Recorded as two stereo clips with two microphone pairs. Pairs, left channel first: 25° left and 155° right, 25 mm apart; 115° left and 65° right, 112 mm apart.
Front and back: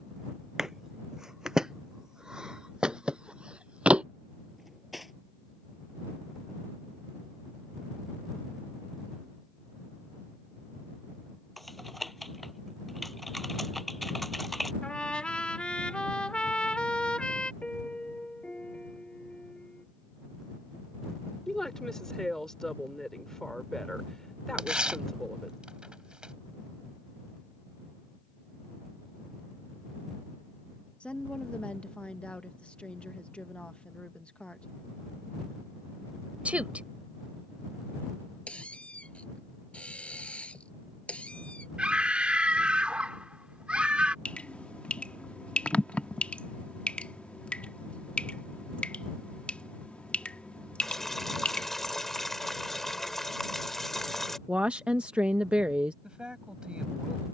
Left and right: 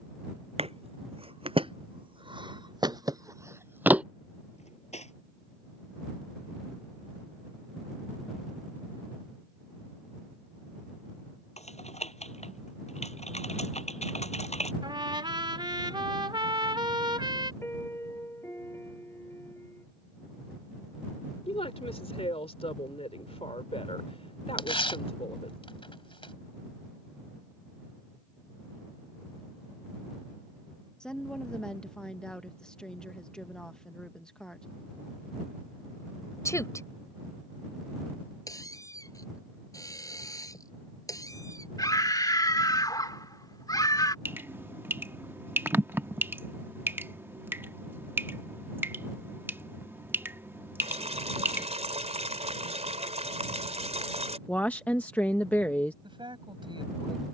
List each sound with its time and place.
0.6 s footsteps: 85° right; by 4.0 s 140° right
4.6 s cutlery clinking: 120° left
11.6 s typing on a keyboard: 110° left
14.8 s a trumpet: 20° right
17.6 s a piano: 50° left
21.5 s a woman speaking: 90° left
24.6 s tearing paper: 155° left
31.0 s a woman speaking: 35° left
36.5 s a woman speaking: straight behind
38.5 s a squeak: 55° left
41.8 s a scream: 170° left
44.2 s dripping: 5° left
50.8 s boiling: 55° right
54.5 s a woman speaking: 170° right
56.0 s a man speaking: 105° right